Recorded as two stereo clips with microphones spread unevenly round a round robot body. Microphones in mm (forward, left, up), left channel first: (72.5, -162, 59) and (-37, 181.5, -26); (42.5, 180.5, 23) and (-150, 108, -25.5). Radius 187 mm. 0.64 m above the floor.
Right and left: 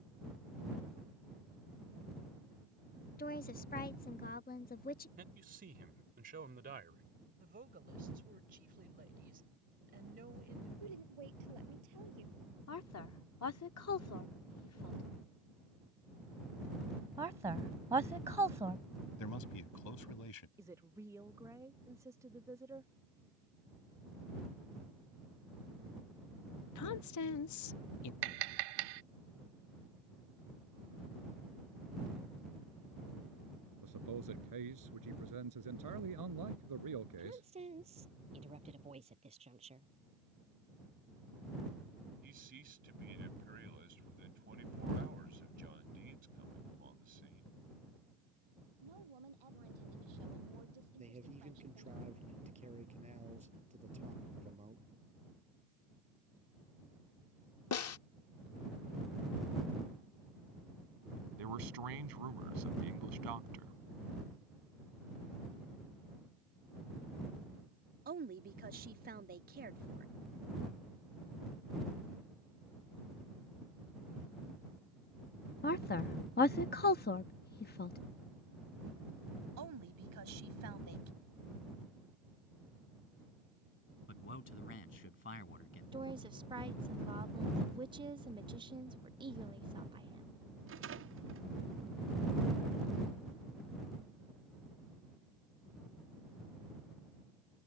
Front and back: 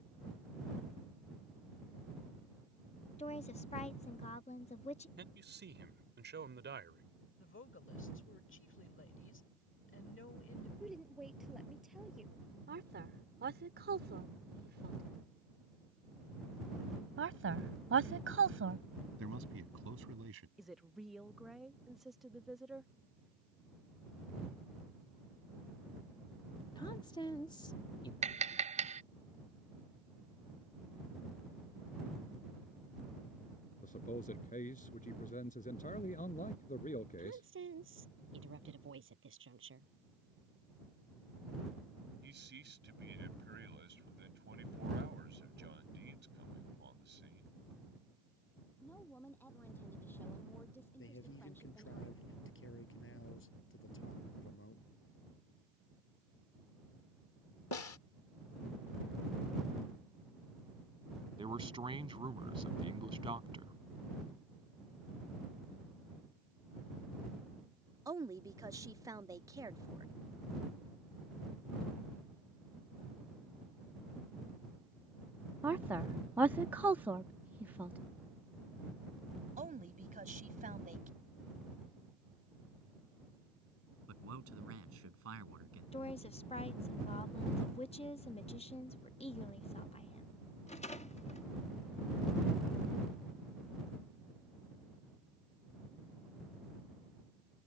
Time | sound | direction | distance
3.2 | a woman speaking | 15° right | ?
5.2 | a man speaking | 170° left | ?
7.4 | a woman speaking | 45° left | ?
10.8 | a woman speaking | 110° left | ?
12.7 | a woman speaking | 125° right | ?
17.2 | a woman speaking | 170° right | ?
19.2 | a man speaking | 120° right | ?
20.6 | a woman speaking | 145° left | ?
26.8 | a woman speaking | 60° right | ?
28.2 | tapping | 135° left | ?
33.8 | a man speaking | 70° left | ?
37.2 | a woman speaking | straight behind | ?
42.2 | a man speaking | 170° left | ?
48.8 | a woman speaking | 100° left | ?
51.0 | a man speaking | 35° left | ?
57.7 | a snare drum | 20° right | ?
61.4 | a man speaking | 135° left | ?
68.0 | a woman speaking | 145° left | ?
75.6 | a woman speaking | 130° right | ?
79.6 | a woman speaking | 150° left | ?
84.1 | a man speaking | 135° right | ?
85.9 | a woman speaking | 80° left | ?
90.7 | a rattle | 85° left | ?